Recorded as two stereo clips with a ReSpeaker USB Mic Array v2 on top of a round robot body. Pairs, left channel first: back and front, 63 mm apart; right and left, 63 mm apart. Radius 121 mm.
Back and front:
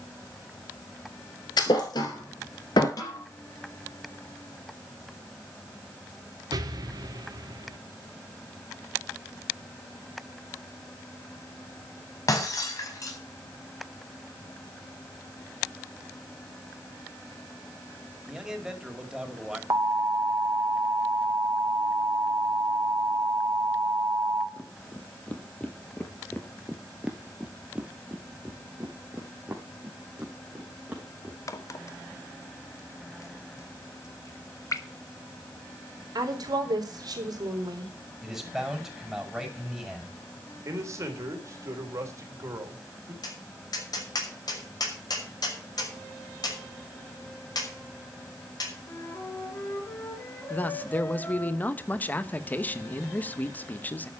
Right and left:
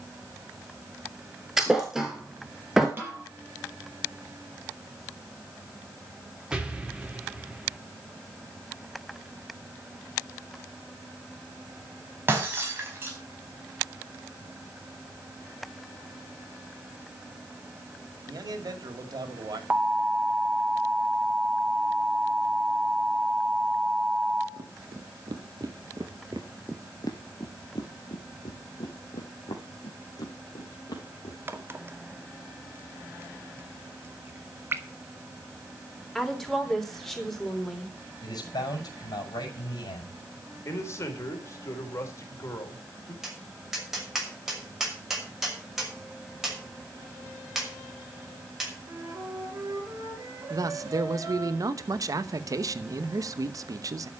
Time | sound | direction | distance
1.6 | a thud | 170° left | 1.3 m
3.0 | a snare drum | 150° left | 5 m
6.5 | an explosion | 15° left | 2 m
12.3 | breaking glass | 145° left | 5.5 m
18.3 | a man speaking | 80° left | 3 m
19.7 | an alarm | 20° left | 2 m
24.6 | footsteps | 110° left | 2.5 m
31.5 | a crack | 145° left | 1.3 m
36.1 | a woman speaking | 5° right | 4 m
38.2 | a man speaking | 85° right | 5.5 m
40.6 | a man speaking | 45° right | 3.5 m
43.2 | tapping | 175° left | 6 m
48.9 | a flute | 130° left | 6.5 m
50.5 | a man speaking | 115° left | 1.2 m